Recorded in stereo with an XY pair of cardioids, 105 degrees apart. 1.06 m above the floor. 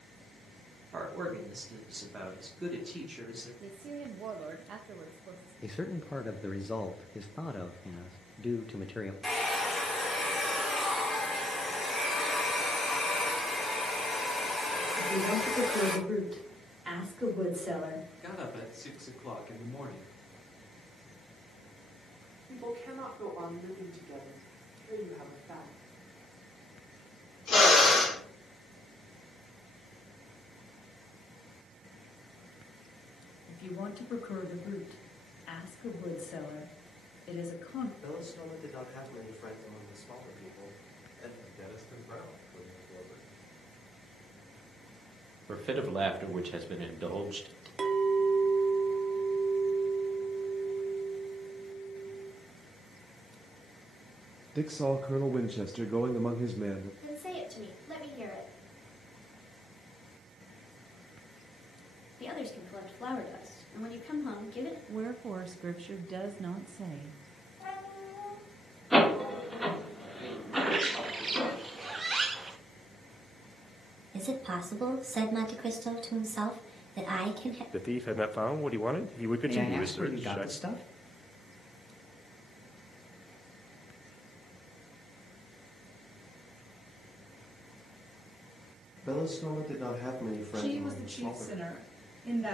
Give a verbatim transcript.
Our organist is about as good a teacher as a... The Assyrian warlord afterwards was... A certain part of the result is thought of as due to material... If you want to procure the root, ask a wood seller. Got up at six o'clock in the morning. People cannot go on living together. Here you have a fact. If you want to procure the root, ask a wood seller. It is a con... Belostoma did not have many friends among the smaller people. And Dennis and Brown were forward. For a fit of laughter which has been indulged. Dick saw Colonel Winchester going among his men. Then say it to me. Let me hear it. The others can collect flower dust, and when you come home, give it... Wherefore Scripture does not say. Is it possible, said Monte Cristo to himself, that I can have... The thief had not found what he wanted. He would continue his search. You got the stuff? Belostoma did not have many friends. She was the chief sinner in that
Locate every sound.
0.9 s a man speaking: 50° right, 1.7 m; by 3.5 s 10° right, 2.0 m
3.6 s a woman speaking: 65° right, 0.7 m
5.6 s a man speaking: 10° left, 0.6 m
9.2 s a hair dryer: 5° left, 3 m
15.0 s a woman speaking: 20° right, 3.5 m
18.2 s a man speaking: 30° left, 2.5 m
22.5 s a woman speaking: 50° right, 3 m
27.5 s a drill: 40° left, 4 m
33.5 s a woman speaking: 60° left, 1.7 m
38.0 s a man speaking: 25° left, 4 m
41.4 s a man speaking: straight ahead, 3.5 m
45.5 s a man speaking: 50° right, 1.1 m
47.8 s a clink: 40° right, 0.7 m
54.5 s a man speaking: 20° right, 0.5 m
57.0 s a woman speaking: straight ahead, 3.5 m
62.2 s a woman speaking: 35° left, 2 m
64.9 s a woman speaking: 50° right, 0.6 m
67.6 s a cat meowing: 50° left, 3.5 m
68.9 s a door slam: 5° right, 2.5 m
70.5 s a bird: 35° right, 0.6 m
74.1 s a woman speaking: 40° right, 1.7 m
77.7 s a man speaking: straight ahead, 0.6 m
79.5 s a man speaking: 15° left, 1.5 m
89.0 s a man speaking: 5° left, 1.1 m
90.5 s a woman speaking: 10° right, 2.5 m